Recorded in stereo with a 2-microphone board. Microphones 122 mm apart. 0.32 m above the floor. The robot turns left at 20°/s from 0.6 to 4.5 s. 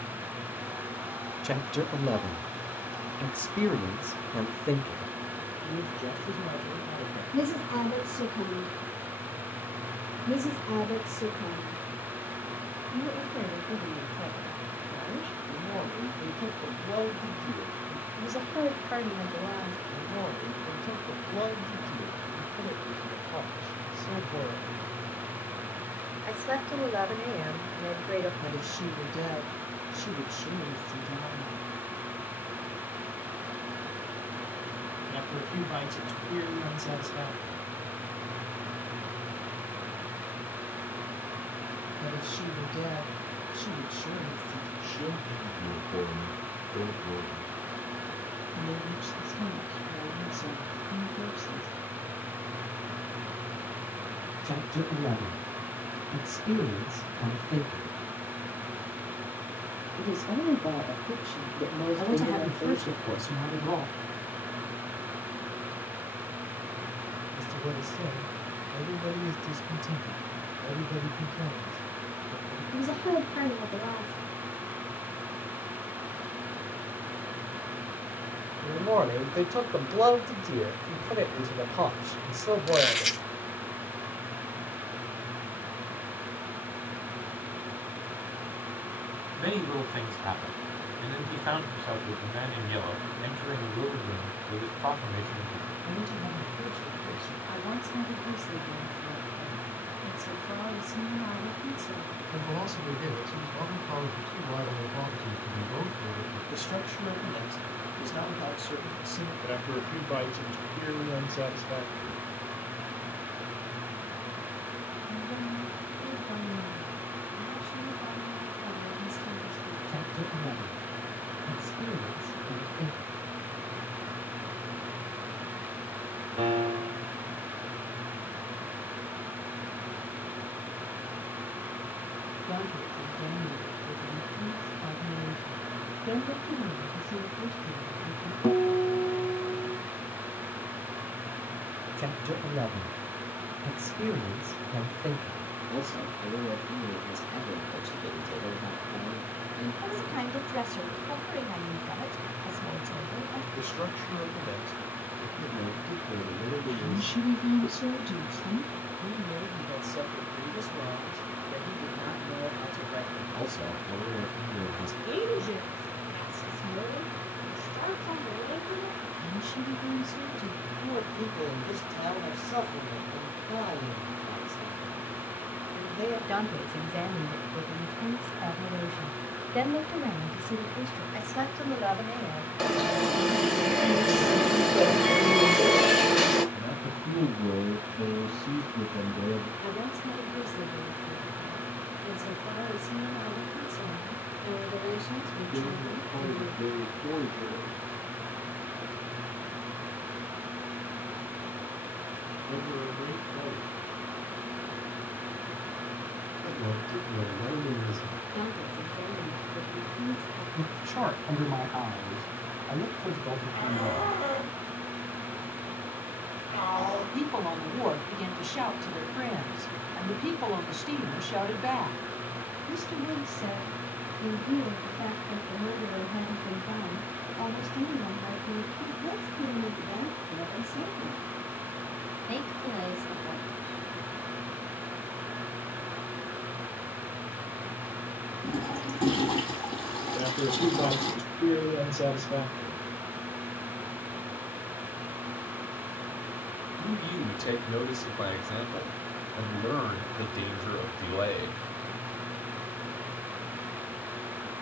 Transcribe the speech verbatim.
Chapter eleven. Experience and Thinking. He is just as much an advocate. Missus Abbott succumbed. Missus Abbott succumbed. You were afraid of being trouble. Irish? In morning, they took the blood to tear. It was a hard party at the last. In morning, they took the blood to tear and put it into the punch. So boring. I slept till eleven a.m. and I prayed up. But if she were dead, she would surely see down. After a few bites, it was queerly unsatisfactory. But if she were dead, she would surely see. She'll be here, Coroner. Don't worry. When they reached the steps, Ryan saw three horses. Chapter eleven. Experience and Thinking. It is only by a fiction that most. I want to have you first, of course, not at all. As to what is said, everybody is discontented. Everybody complains. It was a hard party at the last. In the morning, they took the blood to deer and put it into the punch, and so boiled it. Many little things happened, and then he found himself with the man in yellow entering a little room with his proclamation of victory. I want to have you first, of course. I once met a grizzly bear in Fort Point, and so far as he and I were concerned. In philosophy again, it seems awfully common for two rival hypotheses to be both negative. The structure of the nest was not without certain symmetry. After a few bites, it was queerly unsatisfactory. They burn, they burn. Perhaps you may find an old feather in this tablespoon. Chapter eleven. Experience and Thinking. Dante examined it with intense admiration, then looked around to see if Ursula would be. Chapter eleven. Experience and Thinking. Also, I wonder if anyone has ever approached a gaming table without falling in. There was a kind of dresser with crockery hanging from it, a small table, and the structure of the nest. Footnote, equally, what did they use? How should he find so, do you think? He knew he had suffered grievous wrongs, but he did not know how to right them. Also, I wonder if anyone has. Angels! asked Smiley. The stars on the way to it? How should he find so, do? Poor people in this town are suffering and dying. Not suffering. And they are. Dantes examined it with intense admiration, then looked around to see if Ursula. I slept till eleven a.m. And at the cruel roar, they were seized with unbearable. I once met a grizzly bear at Fort Point, and so far as he and I were concerned, our relations were charming. They were very cordial. Over a great fight. Footnote, equally, what did they use here? Dantes examined it with intense admiration. With the chart under my eyes, I looked for the Gulf of Connecticut. People on the wharf began to shout to their friends, and the people on the steamer shouted back. Mister Woods said, in view of the fact that the murderer hadn't been found, almost anyone might be accused. Let's put him in the bathtub and settle it. Make Fille's appointment. After a few bites, it was queerly unsatisfactory. Do you take notice of my example and learn the danger of delay?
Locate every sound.
1.4 s a man speaking: centre (ahead or behind), 0.9 m; by 5.1 s 20° left (ahead or behind), 0.9 m
5.6 s a man speaking: 65° left (ahead or behind), 3.5 m
7.3 s a woman speaking: 45° left (ahead or behind), 3 m
10.3 s a woman speaking: 20° left (ahead or behind), 0.9 m
12.9 s a woman speaking: 15° left (ahead or behind), 1.3 m
15.4 s a man speaking: 35° left (ahead or behind), 1.8 m
18.2 s a woman speaking: centre (ahead or behind), 1.1 m
19.9 s a man speaking: 35° left (ahead or behind), 1.1 m
26.2 s a woman speaking: 10° right (ahead or behind), 0.9 m
28.4 s a woman speaking: 30° left (ahead or behind), 2 m
35.1 s a man speaking: 5° right (ahead or behind), 2 m
42.0 s a woman speaking: 45° left (ahead or behind), 2.5 m
44.8 s a man speaking: 70° left (ahead or behind), 4 m
48.5 s a woman speaking: 60° left (ahead or behind), 4 m
54.4 s a man speaking: 30° left (ahead or behind), 2.5 m
60.0 s a woman speaking: 50° left (ahead or behind), 4.5 m
62.0 s a woman speaking: 25° left (ahead or behind), 3 m
67.3 s a man speaking: 25° right (ahead or behind), 1.0 m
72.7 s a woman speaking: 35° left (ahead or behind), 3 m
78.6 s a man speaking: 25° right (ahead or behind), 1.0 m
82.7 s a squeak: 5° right (ahead or behind), 0.9 m
89.4 s a man speaking: 20° right (ahead or behind), 2.5 m
95.8 s a woman speaking: 40° left (ahead or behind), 4 m
97.5 s a woman speaking: 30° left (ahead or behind), 3 m
102.3 s a man speaking: 5° right (ahead or behind), 2.5 m
106.5 s a man speaking: 50° left (ahead or behind), 2 m
109.4 s a man speaking: 15° left (ahead or behind), 0.8 m
115.1 s a woman speaking: 45° left (ahead or behind), 4.5 m
119.9 s a man speaking: 25° left (ahead or behind), 2.0 m
126.4 s a piano: 55° right (ahead or behind), 0.5 m
132.5 s a woman speaking: 45° left (ahead or behind), 1.8 m
138.4 s a guitar: 30° left (ahead or behind), 1.9 m
142.0 s a man speaking: 20° right (ahead or behind), 1.4 m
145.7 s a man speaking: 55° left (ahead or behind), 4.5 m
149.8 s a woman speaking: 5° left (ahead or behind), 2 m
153.6 s a man speaking: 15° left (ahead or behind), 1.1 m
155.4 s a man speaking: 70° left (ahead or behind), 3.5 m
156.7 s a woman speaking: 50° left (ahead or behind), 2.5 m
159.0 s a man speaking: 25° right (ahead or behind), 1.5 m
163.3 s a man speaking: 5° left (ahead or behind), 2.5 m
165.1 s a woman speaking: 70° left (ahead or behind), 3.5 m
169.1 s a woman speaking: 35° left (ahead or behind), 4 m
170.6 s a man speaking: 65° left (ahead or behind), 4 m
176.3 s a woman speaking: 10° right (ahead or behind), 1.3 m
181.1 s a woman speaking: 5° left (ahead or behind), 1.9 m
182.6 s an alarm: 5° right (ahead or behind), 1.1 m
186.6 s a man speaking: 55° left (ahead or behind), 2.5 m
189.6 s a woman speaking: 60° left (ahead or behind), 4 m
195.5 s a man speaking: 50° left (ahead or behind), 3.5 m
202.5 s a man speaking: 40° left (ahead or behind), 3 m
206.4 s a man speaking: 35° left (ahead or behind), 4 m
208.3 s a woman speaking: 55° left (ahead or behind), 3 m
210.6 s a man speaking: 5° left (ahead or behind), 1.9 m
213.5 s a shout: 50° left (ahead or behind), 3.5 m
217.1 s a woman speaking: centre (ahead or behind), 1.7 m
222.7 s a woman speaking: 35° left (ahead or behind), 1.9 m
229.0 s a woman speaking: 50° left (ahead or behind), 5 m
232.3 s a woman speaking: 15° left (ahead or behind), 2.5 m
238.4 s a toilet flushing: 45° left (ahead or behind), 1.6 m
240.1 s a man speaking: 60° left (ahead or behind), 4 m
246.8 s a man speaking: 30° left (ahead or behind), 1.7 m